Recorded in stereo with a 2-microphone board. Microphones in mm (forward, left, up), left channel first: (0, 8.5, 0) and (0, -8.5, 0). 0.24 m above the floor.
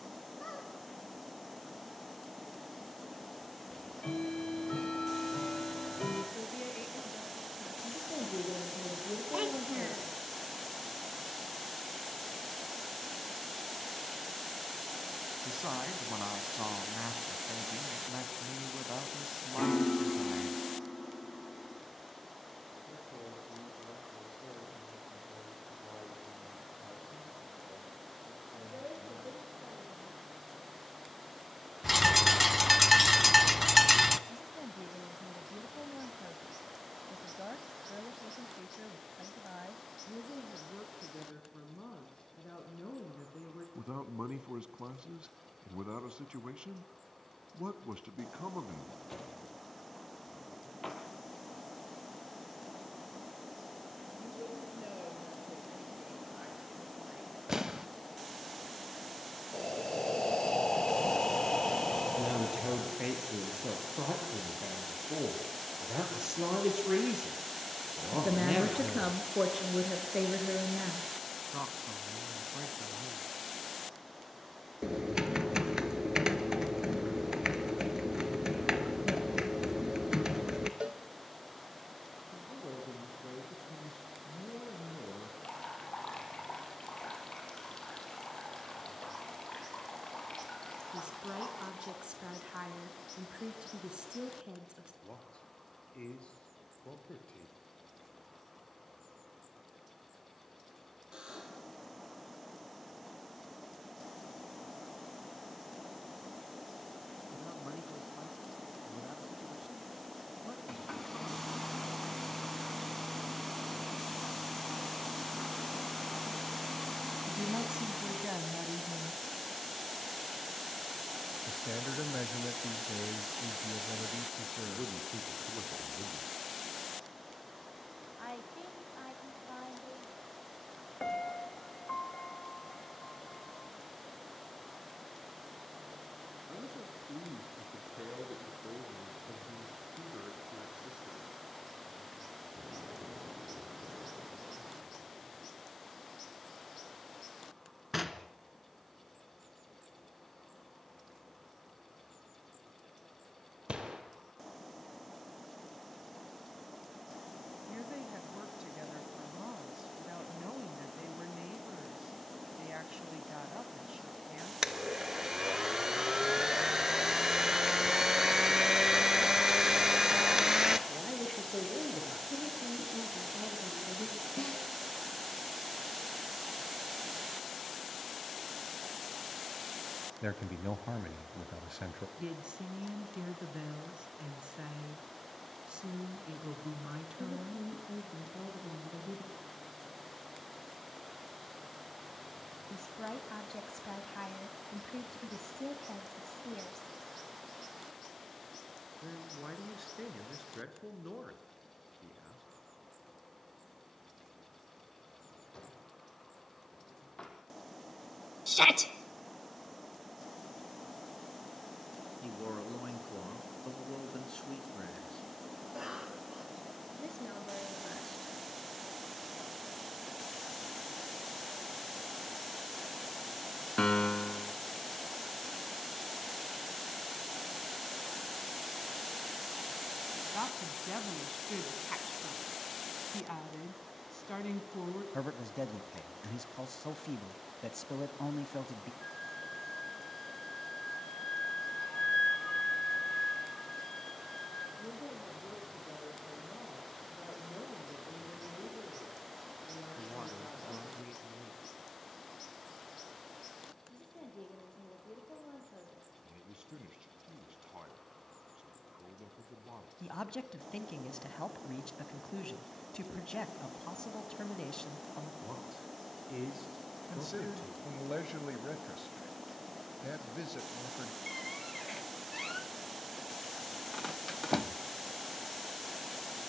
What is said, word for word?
Besides, when I saw Master thinking, it left me without the slightest desire. Without money for his classes, and without a situation, what was to become of him? You wouldn't know much of anything I couldn't find. Now Toad hates himself frightfully bad before, without the slightest reason. But if the man was to come, fortune would have favored her in that. Thought so, and I'm afraid for the home. Bright objects sprout higher and prove to be the steel heads of... What is property? Without money for his classes, and without a situation, what was to become of him? The light seemed to have done that evening. The standard of measurement these days is the ability to serve. You wouldn't think a telephone, would you? I think I can find a... I was not pleased with the tale that you told me of the intruder to your sisters. They had worked together for months without knowing that they were neighbors. They actually got up and shook hands. Why was she so worried about him? There can be no harmony without a central. Did Simeon hear the bells and say, soon it will be my turn? These bright objects sprout higher and prove to be the steel heads of spears. Then why do you stay in this dreadful north? He asked. Shut! He wore a loincloth of woven sweetgrass. Miss Melbury blushed. That's a devilish good catchphrase, he added, starting forward. Herbert was deadly pale, and his pulse so feeble that Spilett only felt it beat. They had worked together for months without knowing that they were neighbors. They actually the water got brought up. Meat and wheat. Missus Van Degen was made of beautiful on purpose. When it was finished, he was tired, so he curled up at the bottom. The object of thinking is to help reach a conclusion, to project a possible termination on the... What is Considered property? In leisurely retrospect, that visit offered...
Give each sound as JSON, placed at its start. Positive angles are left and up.
{"t": 0.4, "sound": "a squeak", "side_deg": 80, "distance_m": 7.0}
{"t": 3.7, "sound": "ticking", "side_deg": 60, "distance_m": 3.5}
{"t": 6.3, "sound": "a woman speaking", "side_deg": 70, "distance_m": 5.0}
{"t": 7.8, "sound": "a woman speaking", "side_deg": 20, "distance_m": 7.5}
{"t": 9.3, "sound": "a child speaking", "side_deg": -65, "distance_m": 1.7}
{"t": 15.4, "sound": "a man speaking", "side_deg": -20, "distance_m": 2.0}
{"t": 19.6, "sound": "a piano", "side_deg": 50, "distance_m": 1.2}
{"t": 22.9, "sound": "a man speaking", "side_deg": 40, "distance_m": 8.5}
{"t": 28.6, "sound": "a woman speaking", "side_deg": -65, "distance_m": 8.5}
{"t": 31.8, "sound": "a bird", "side_deg": -10, "distance_m": 0.9}
{"t": 34.3, "sound": "a woman speaking", "side_deg": -20, "distance_m": 1.1}
{"t": 40.1, "sound": "a woman speaking", "side_deg": 60, "distance_m": 3.0}
{"t": 43.8, "sound": "a man speaking", "side_deg": -55, "distance_m": 1.6}
{"t": 48.8, "sound": "a drawer", "side_deg": 15, "distance_m": 4.0}
{"t": 54.2, "sound": "a woman speaking", "side_deg": -40, "distance_m": 5.0}
{"t": 57.5, "sound": "an explosion", "side_deg": -30, "distance_m": 0.5}
{"t": 59.5, "sound": "breathing", "side_deg": 65, "distance_m": 3.0}
{"t": 62.0, "sound": "a man speaking", "side_deg": -30, "distance_m": 5.0}
{"t": 68.1, "sound": "a woman speaking", "side_deg": -10, "distance_m": 3.5}
{"t": 71.5, "sound": "a man speaking", "side_deg": -25, "distance_m": 1.6}
{"t": 74.8, "sound": "typing on a keyboard", "side_deg": -35, "distance_m": 1.9}
{"t": 80.8, "sound": "a cowbell", "side_deg": -75, "distance_m": 1.2}
{"t": 82.3, "sound": "a man speaking", "side_deg": 25, "distance_m": 3.5}
{"t": 85.4, "sound": "dripping", "side_deg": 50, "distance_m": 6.5}
{"t": 90.9, "sound": "a woman speaking", "side_deg": -60, "distance_m": 3.5}
{"t": 95.0, "sound": "a man speaking", "side_deg": 75, "distance_m": 4.0}
{"t": 101.1, "sound": "a buzzer", "side_deg": -55, "distance_m": 5.5}
{"t": 107.3, "sound": "a man speaking", "side_deg": -10, "distance_m": 1.9}
{"t": 110.7, "sound": "a hair dryer", "side_deg": 15, "distance_m": 0.7}
{"t": 117.3, "sound": "a woman speaking", "side_deg": -45, "distance_m": 2.0}
{"t": 121.5, "sound": "a man speaking", "side_deg": 15, "distance_m": 1.0}
{"t": 124.7, "sound": "a man speaking", "side_deg": 55, "distance_m": 1.9}
{"t": 128.2, "sound": "a woman speaking", "side_deg": -5, "distance_m": 1.5}
{"t": 131.0, "sound": "a piano", "side_deg": 65, "distance_m": 0.9}
{"t": 136.5, "sound": "a man speaking", "side_deg": -65, "distance_m": 3.5}
{"t": 142.6, "sound": "an explosion", "side_deg": -30, "distance_m": 6.5}
{"t": 147.9, "sound": "knocking", "side_deg": -10, "distance_m": 1.9}
{"t": 153.7, "sound": "a gunshot", "side_deg": -75, "distance_m": 4.0}
{"t": 157.7, "sound": "a woman speaking", "side_deg": -35, "distance_m": 1.6}
{"t": 164.6, "sound": "a blender", "side_deg": -35, "distance_m": 1.7}
{"t": 170.9, "sound": "a woman speaking", "side_deg": 25, "distance_m": 5.5}
{"t": 172.3, "sound": "a woman speaking", "side_deg": 75, "distance_m": 7.5}
{"t": 174.4, "sound": "a snare drum", "side_deg": 70, "distance_m": 6.0}
{"t": 180.2, "sound": "a man speaking", "side_deg": -20, "distance_m": 1.0}
{"t": 182.2, "sound": "a woman speaking", "side_deg": -65, "distance_m": 2.5}
{"t": 187.2, "sound": "a woman speaking", "side_deg": 5, "distance_m": 5.5}
{"t": 192.7, "sound": "a woman speaking", "side_deg": 20, "distance_m": 1.6}
{"t": 199.0, "sound": "a man speaking", "side_deg": -5, "distance_m": 3.0}
{"t": 205.2, "sound": "a drawer", "side_deg": 50, "distance_m": 5.5}
{"t": 208.5, "sound": "a shout", "side_deg": 0, "distance_m": 1.3}
{"t": 212.2, "sound": "a man speaking", "side_deg": 35, "distance_m": 3.0}
{"t": 215.6, "sound": "a cough", "side_deg": -25, "distance_m": 2.0}
{"t": 217.0, "sound": "a woman speaking", "side_deg": 35, "distance_m": 4.5}
{"t": 223.8, "sound": "a piano", "side_deg": 55, "distance_m": 1.2}
{"t": 230.3, "sound": "a woman speaking", "side_deg": 25, "distance_m": 2.5}
{"t": 235.1, "sound": "a man speaking", "side_deg": 20, "distance_m": 1.2}
{"t": 239.0, "sound": "a flute", "side_deg": 65, "distance_m": 6.0}
{"t": 244.8, "sound": "a woman speaking", "side_deg": 70, "distance_m": 8.5}
{"t": 250.0, "sound": "a man speaking", "side_deg": 15, "distance_m": 2.0}
{"t": 253.9, "sound": "a woman speaking", "side_deg": 50, "distance_m": 6.5}
{"t": 256.2, "sound": "a man speaking", "side_deg": -45, "distance_m": 2.5}
{"t": 260.0, "sound": "a man speaking", "side_deg": 40, "distance_m": 2.0}
{"t": 265.4, "sound": "a man speaking", "side_deg": -10, "distance_m": 3.5}
{"t": 267.1, "sound": "a man speaking", "side_deg": -5, "distance_m": 1.1}
{"t": 271.3, "sound": "a squeak", "side_deg": 15, "distance_m": 0.7}